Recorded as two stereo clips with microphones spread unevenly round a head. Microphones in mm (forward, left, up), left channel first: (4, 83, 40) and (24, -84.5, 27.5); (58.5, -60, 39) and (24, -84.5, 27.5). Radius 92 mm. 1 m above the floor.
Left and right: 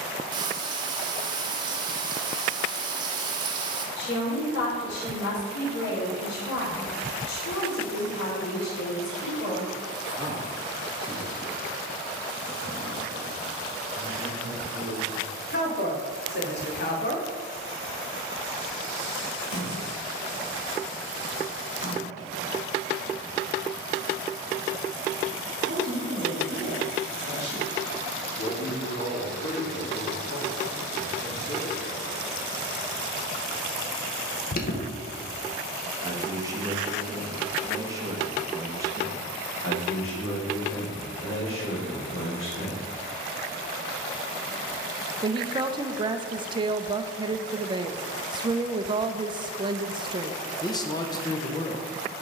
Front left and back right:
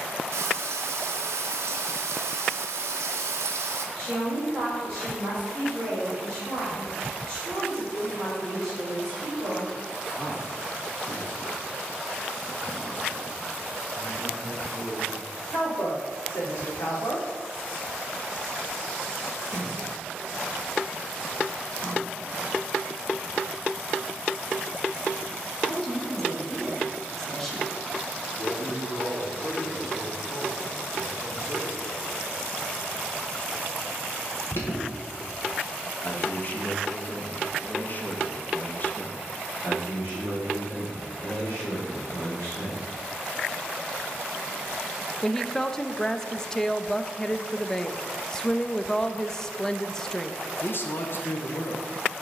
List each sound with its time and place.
0.3 s frying: 150° right, 0.7 m
4.0 s a woman speaking: 125° left, 3 m
10.0 s a man speaking: 15° right, 1.7 m
15.5 s a woman speaking: 70° left, 1.9 m
19.4 s a splash: 105° left, 1.5 m
25.7 s a woman speaking: 45° right, 3 m
28.4 s a man speaking: 70° left, 2.5 m
34.5 s an alarm: 75° left, 1.0 m
36.0 s a man speaking: 15° right, 1.3 m
39.6 s a man speaking: 95° left, 2.5 m
45.2 s a woman speaking: 60° right, 0.5 m
50.6 s a man speaking: 40° left, 0.9 m